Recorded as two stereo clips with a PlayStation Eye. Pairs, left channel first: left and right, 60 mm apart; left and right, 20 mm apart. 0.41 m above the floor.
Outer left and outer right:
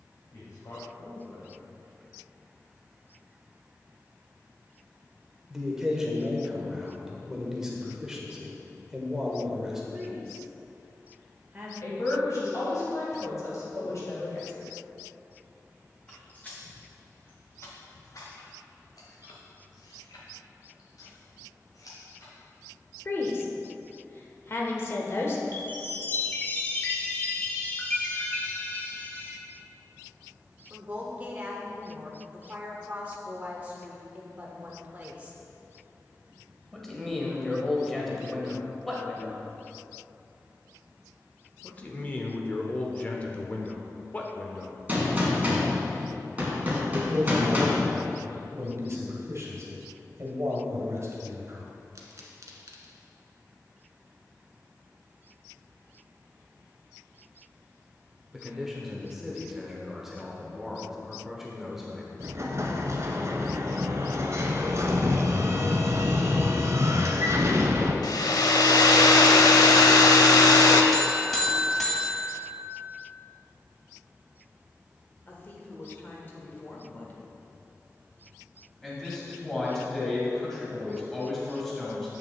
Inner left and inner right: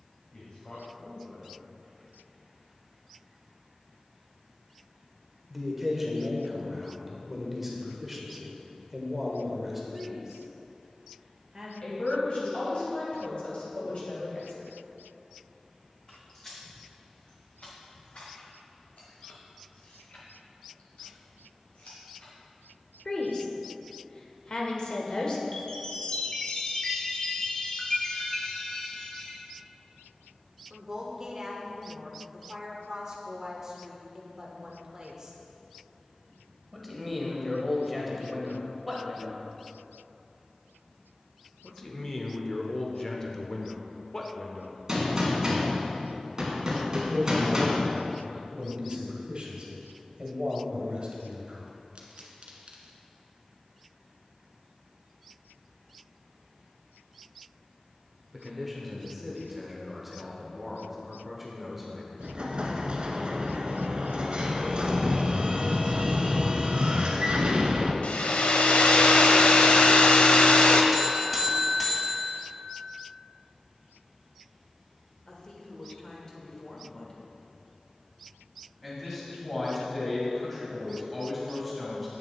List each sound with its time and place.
0.3 s a man speaking: 65° left (ahead or behind), 1.7 m
5.5 s a man speaking: 10° right (ahead or behind), 1.3 m
9.9 s a woman speaking: 15° right (ahead or behind), 1.4 m
11.8 s a woman speaking: 55° left (ahead or behind), 2 m
16.1 s footsteps: 20° left (ahead or behind), 2.5 m; by 22.3 s 55° left (ahead or behind), 3.5 m
23.1 s a woman speaking: 40° left (ahead or behind), 1.1 m
25.5 s a chime: 30° left (ahead or behind), 1.0 m
30.7 s a woman speaking: 25° right (ahead or behind), 0.8 m
36.7 s a man speaking: 5° left (ahead or behind), 1.5 m
41.6 s a man speaking: 25° left (ahead or behind), 0.8 m
44.9 s a gunshot: 25° right (ahead or behind), 2 m
46.8 s a man speaking: 50° right (ahead or behind), 1.6 m
52.0 s a pop: 55° right (ahead or behind), 1.2 m
58.3 s a man speaking: 5° right (ahead or behind), 1.0 m
62.2 s an explosion: 50° right (ahead or behind), 0.9 m
68.0 s a hair dryer: 75° left (ahead or behind), 0.7 m
70.9 s a buzzer: centre (ahead or behind), 1.7 m
75.3 s a woman speaking: 30° left (ahead or behind), 1.3 m
78.8 s a man speaking: 5° left (ahead or behind), 2.5 m